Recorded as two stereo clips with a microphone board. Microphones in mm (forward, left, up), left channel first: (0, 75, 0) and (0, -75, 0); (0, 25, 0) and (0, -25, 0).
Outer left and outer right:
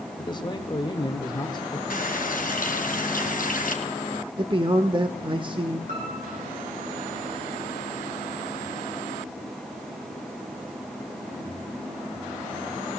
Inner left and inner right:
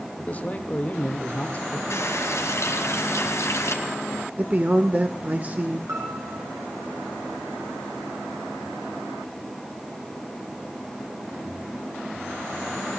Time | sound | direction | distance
0.2 | a man speaking | 30° left (ahead or behind) | 1.3 m
1.9 | a running tap | 65° left (ahead or behind) | 2.0 m
4.4 | a man speaking | 35° right (ahead or behind) | 1.1 m
5.9 | a piano | 70° right (ahead or behind) | 4.5 m